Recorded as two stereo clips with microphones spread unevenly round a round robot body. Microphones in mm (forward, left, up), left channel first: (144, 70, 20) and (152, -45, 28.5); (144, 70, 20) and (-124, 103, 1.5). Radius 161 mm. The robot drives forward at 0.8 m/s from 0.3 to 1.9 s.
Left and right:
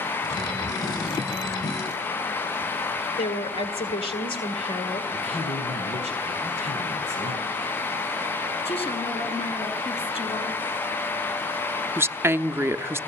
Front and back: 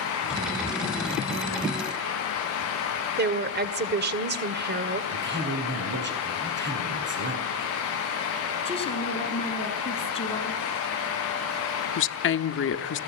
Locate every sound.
3.2 s a woman speaking: 130° left, 1.8 m
5.1 s a man speaking: 125° left, 7 m
8.7 s a woman speaking: 60° left, 7 m
12.0 s a woman speaking: 20° right, 0.8 m